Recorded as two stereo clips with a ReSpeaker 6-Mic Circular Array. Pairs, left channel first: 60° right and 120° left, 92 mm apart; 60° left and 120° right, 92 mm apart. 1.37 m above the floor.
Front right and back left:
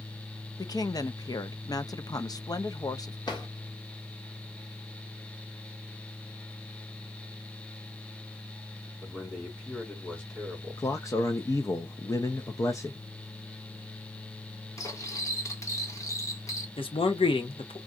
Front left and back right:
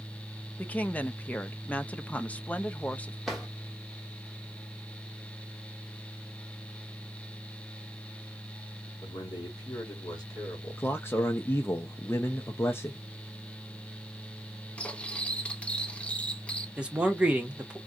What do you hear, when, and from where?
0.6 s a woman speaking: 15° right, 0.5 m
3.3 s a drawer: 30° right, 1.4 m
9.0 s a man speaking: 10° left, 3 m
10.8 s a man speaking: 5° right, 0.6 m
14.8 s cutlery clinking: 15° right, 0.8 m
16.8 s a man speaking: 45° right, 1.0 m